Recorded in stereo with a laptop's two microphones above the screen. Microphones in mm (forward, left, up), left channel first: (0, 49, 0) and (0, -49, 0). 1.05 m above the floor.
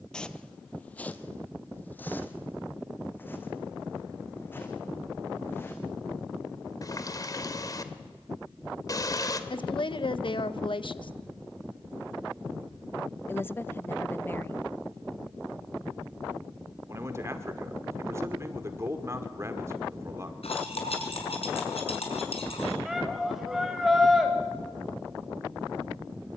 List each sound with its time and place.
0.1 s footsteps: 10° left (ahead or behind), 1.2 m; by 5.8 s 20° left (ahead or behind), 5 m
6.8 s a running tap: 35° left (ahead or behind), 2.5 m
9.5 s a woman speaking: 55° left (ahead or behind), 1.3 m
13.3 s a woman speaking: 20° left (ahead or behind), 0.7 m
16.9 s a man speaking: 30° right (ahead or behind), 2.5 m
20.4 s cutlery clinking: 85° left, 5.5 m
22.9 s a shout: 5° right (ahead or behind), 7 m